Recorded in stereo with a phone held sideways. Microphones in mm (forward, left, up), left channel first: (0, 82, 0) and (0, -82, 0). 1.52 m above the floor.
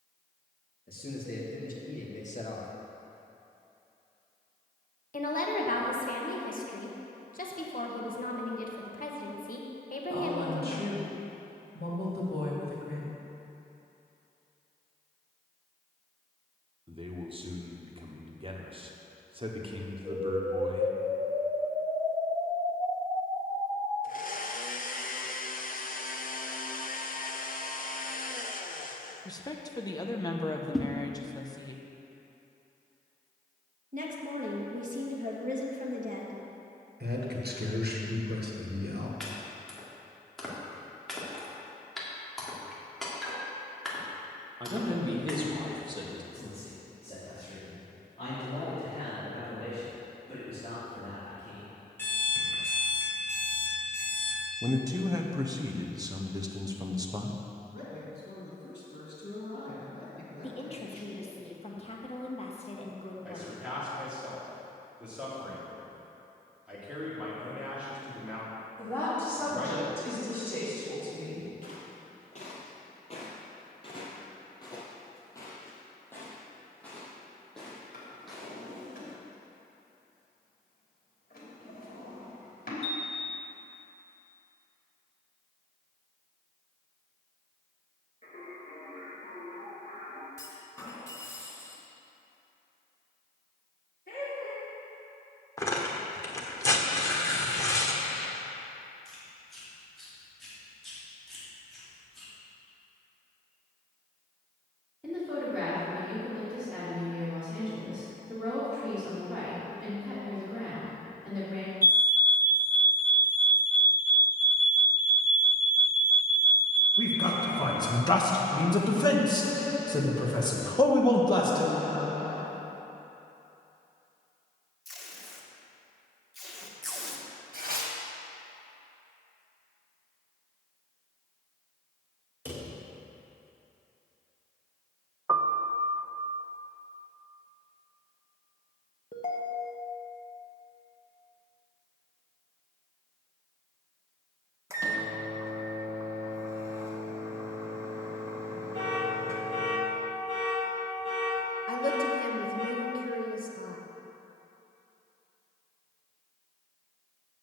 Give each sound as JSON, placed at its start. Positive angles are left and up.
{"t": 0.9, "sound": "a man speaking", "side_deg": 70, "distance_m": 2.0}
{"t": 5.1, "sound": "a woman speaking", "side_deg": 60, "distance_m": 1.2}
{"t": 10.1, "sound": "a woman speaking", "side_deg": 75, "distance_m": 2.0}
{"t": 16.9, "sound": "a man speaking", "side_deg": -35, "distance_m": 1.1}
{"t": 20.1, "sound": "an explosion", "side_deg": -40, "distance_m": 4.0}
{"t": 24.0, "sound": "a blender", "side_deg": 60, "distance_m": 0.7}
{"t": 29.2, "sound": "a woman speaking", "side_deg": 25, "distance_m": 0.8}
{"t": 30.7, "sound": "a whoosh", "side_deg": 0, "distance_m": 1.2}
{"t": 33.9, "sound": "a woman speaking", "side_deg": -55, "distance_m": 1.7}
{"t": 37.0, "sound": "a man speaking", "side_deg": -85, "distance_m": 1.5}
{"t": 39.2, "sound": "chopping", "side_deg": 0, "distance_m": 2.0}
{"t": 44.6, "sound": "a man speaking", "side_deg": -25, "distance_m": 1.7}
{"t": 46.3, "sound": "a man speaking", "side_deg": 35, "distance_m": 4.0}
{"t": 52.0, "sound": "an alarm clock", "side_deg": 10, "distance_m": 3.0}
{"t": 54.6, "sound": "a man speaking", "side_deg": -20, "distance_m": 0.9}
{"t": 57.7, "sound": "a man speaking", "side_deg": 80, "distance_m": 3.5}
{"t": 60.4, "sound": "a woman speaking", "side_deg": 40, "distance_m": 1.4}
{"t": 63.2, "sound": "a man speaking", "side_deg": -5, "distance_m": 3.5}
{"t": 68.8, "sound": "a woman speaking", "side_deg": 15, "distance_m": 3.5}
{"t": 71.6, "sound": "footsteps", "side_deg": 55, "distance_m": 2.5}
{"t": 77.9, "sound": "a drawer", "side_deg": 65, "distance_m": 3.0}
{"t": 82.8, "sound": "a chime", "side_deg": 40, "distance_m": 1.2}
{"t": 88.2, "sound": "singing", "side_deg": 50, "distance_m": 2.5}
{"t": 90.4, "sound": "a clunk", "side_deg": 15, "distance_m": 2.5}
{"t": 94.1, "sound": "laughter", "side_deg": 65, "distance_m": 3.5}
{"t": 95.6, "sound": "tearing paper", "side_deg": 20, "distance_m": 1.2}
{"t": 99.0, "sound": "chewing", "side_deg": 0, "distance_m": 3.0}
{"t": 105.0, "sound": "a woman speaking", "side_deg": -5, "distance_m": 3.0}
{"t": 111.8, "sound": "a fire alarm", "side_deg": -60, "distance_m": 1.9}
{"t": 117.0, "sound": "a man speaking", "side_deg": 25, "distance_m": 1.5}
{"t": 124.8, "sound": "tape being pulled", "side_deg": 0, "distance_m": 1.4}
{"t": 127.5, "sound": "tearing paper", "side_deg": -65, "distance_m": 1.4}
{"t": 132.4, "sound": "a drawer", "side_deg": -10, "distance_m": 1.9}
{"t": 135.3, "sound": "a piano", "side_deg": -20, "distance_m": 0.7}
{"t": 139.1, "sound": "a ringtone", "side_deg": 50, "distance_m": 1.2}
{"t": 144.7, "sound": "a microwave", "side_deg": -15, "distance_m": 1.0}
{"t": 148.7, "sound": "an alarm", "side_deg": -50, "distance_m": 3.0}
{"t": 151.7, "sound": "a woman speaking", "side_deg": 60, "distance_m": 1.1}